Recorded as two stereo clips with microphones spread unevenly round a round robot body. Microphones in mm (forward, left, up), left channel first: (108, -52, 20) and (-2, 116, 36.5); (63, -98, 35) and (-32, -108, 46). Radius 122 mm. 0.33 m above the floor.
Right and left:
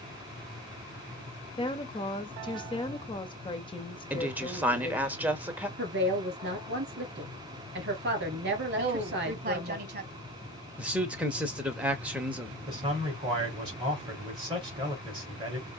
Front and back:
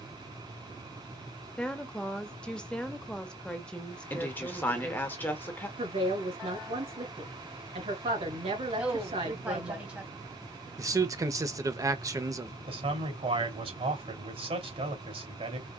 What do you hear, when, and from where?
1.6 s a woman speaking: 55° right, 1.4 m
4.1 s a woman speaking: 40° left, 1.3 m
5.8 s a woman speaking: 160° left, 3 m
8.8 s a woman speaking: 110° left, 1.3 m
10.8 s a man speaking: 150° right, 0.9 m
12.7 s a man speaking: 165° right, 3 m